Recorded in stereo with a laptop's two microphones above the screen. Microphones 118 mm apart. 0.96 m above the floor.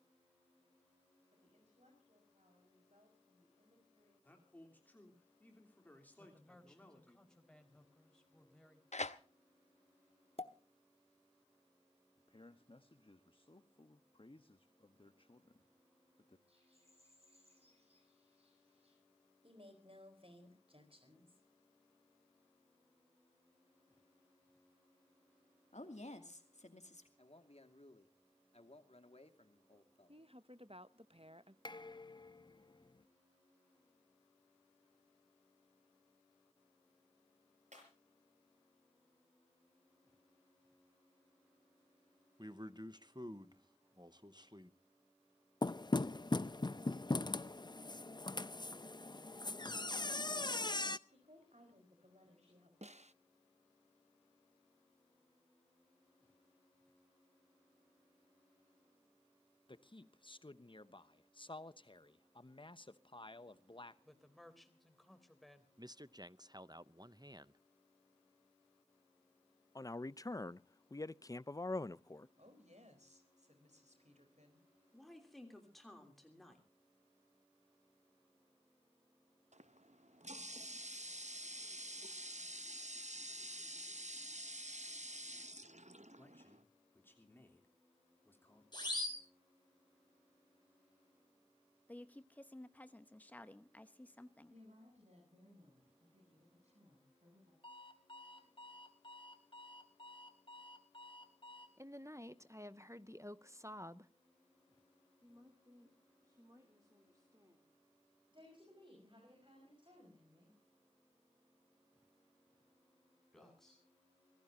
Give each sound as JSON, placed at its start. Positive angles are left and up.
{"t": 1.3, "sound": "a woman speaking", "side_deg": -70, "distance_m": 5.5}
{"t": 4.2, "sound": "a man speaking", "side_deg": 15, "distance_m": 3.5}
{"t": 6.2, "sound": "a man speaking", "side_deg": 5, "distance_m": 5.0}
{"t": 8.9, "sound": "tearing paper", "side_deg": 75, "distance_m": 0.8}
{"t": 10.4, "sound": "a pop", "side_deg": 55, "distance_m": 1.0}
{"t": 12.2, "sound": "a man speaking", "side_deg": 45, "distance_m": 1.2}
{"t": 16.5, "sound": "a bird", "side_deg": -60, "distance_m": 8.5}
{"t": 19.4, "sound": "a woman speaking", "side_deg": -50, "distance_m": 4.5}
{"t": 25.7, "sound": "a woman speaking", "side_deg": 70, "distance_m": 2.5}
{"t": 27.2, "sound": "a man speaking", "side_deg": 60, "distance_m": 2.0}
{"t": 30.1, "sound": "a woman speaking", "side_deg": -55, "distance_m": 0.7}
{"t": 31.6, "sound": "dishes clattering", "side_deg": 40, "distance_m": 0.8}
{"t": 37.7, "sound": "breaking glass", "side_deg": -80, "distance_m": 6.5}
{"t": 42.4, "sound": "a man speaking", "side_deg": -35, "distance_m": 1.0}
{"t": 45.6, "sound": "knocking", "side_deg": 40, "distance_m": 0.6}
{"t": 51.1, "sound": "a woman speaking", "side_deg": -70, "distance_m": 5.0}
{"t": 52.8, "sound": "a snare drum", "side_deg": -70, "distance_m": 0.6}
{"t": 59.7, "sound": "a man speaking", "side_deg": 45, "distance_m": 1.0}
{"t": 64.0, "sound": "a man speaking", "side_deg": 0, "distance_m": 3.5}
{"t": 65.8, "sound": "a man speaking", "side_deg": -35, "distance_m": 0.6}
{"t": 69.8, "sound": "a man speaking", "side_deg": 30, "distance_m": 0.6}
{"t": 72.4, "sound": "a woman speaking", "side_deg": -75, "distance_m": 4.0}
{"t": 74.9, "sound": "a woman speaking", "side_deg": 0, "distance_m": 3.0}
{"t": 79.5, "sound": "a running tap", "side_deg": -80, "distance_m": 0.5}
{"t": 86.2, "sound": "a man speaking", "side_deg": 20, "distance_m": 3.0}
{"t": 88.7, "sound": "a siren", "side_deg": 40, "distance_m": 7.0}
{"t": 91.9, "sound": "a woman speaking", "side_deg": 15, "distance_m": 0.9}
{"t": 94.5, "sound": "a woman speaking", "side_deg": -80, "distance_m": 9.0}
{"t": 97.6, "sound": "an alarm clock", "side_deg": 45, "distance_m": 4.0}
{"t": 101.8, "sound": "a woman speaking", "side_deg": -25, "distance_m": 0.8}
{"t": 105.2, "sound": "a woman speaking", "side_deg": -30, "distance_m": 3.0}
{"t": 108.3, "sound": "a woman speaking", "side_deg": -45, "distance_m": 5.5}
{"t": 113.3, "sound": "a man speaking", "side_deg": 5, "distance_m": 7.0}